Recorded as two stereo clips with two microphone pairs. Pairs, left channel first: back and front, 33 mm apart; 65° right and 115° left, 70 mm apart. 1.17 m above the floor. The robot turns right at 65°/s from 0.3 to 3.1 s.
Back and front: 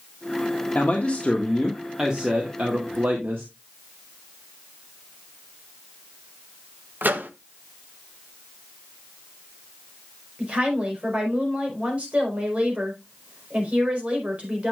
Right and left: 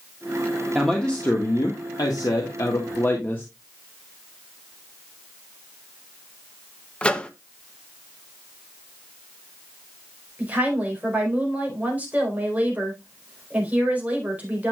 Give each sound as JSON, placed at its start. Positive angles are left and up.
{"t": 0.8, "sound": "a man speaking", "azimuth_deg": -160, "distance_m": 1.8}
{"t": 7.0, "sound": "a microwave", "azimuth_deg": 5, "distance_m": 0.9}
{"t": 10.4, "sound": "a woman speaking", "azimuth_deg": 45, "distance_m": 4.5}